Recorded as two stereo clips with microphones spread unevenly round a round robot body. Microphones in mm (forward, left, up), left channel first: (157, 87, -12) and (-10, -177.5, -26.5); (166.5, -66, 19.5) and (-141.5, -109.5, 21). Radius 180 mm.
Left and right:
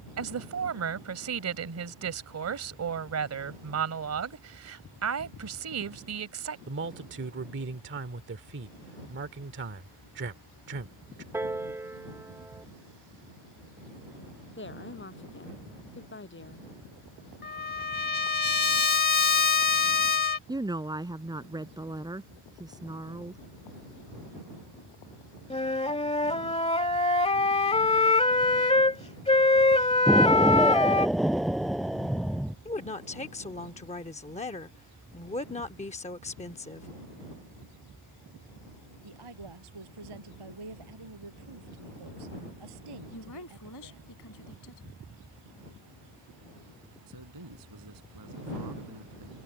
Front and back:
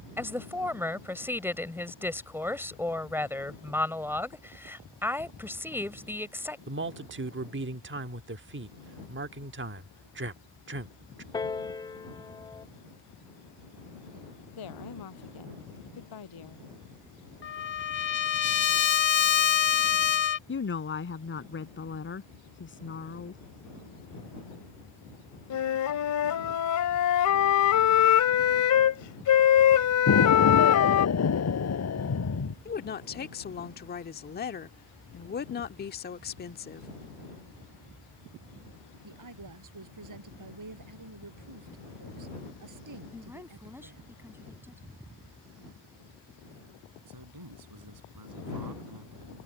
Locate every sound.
0.2 s a woman speaking: 90° right
6.7 s a man speaking: 145° right
11.3 s a piano: 55° right
14.6 s a woman speaking: 5° left
17.4 s a trumpet: 20° left
20.5 s a woman speaking: 45° right
25.5 s a flute: 10° right
30.1 s an explosion: 30° right
32.6 s a woman speaking: 5° left
39.0 s a woman speaking: 150° right
43.1 s a woman speaking: 105° left
47.1 s a man speaking: 160° right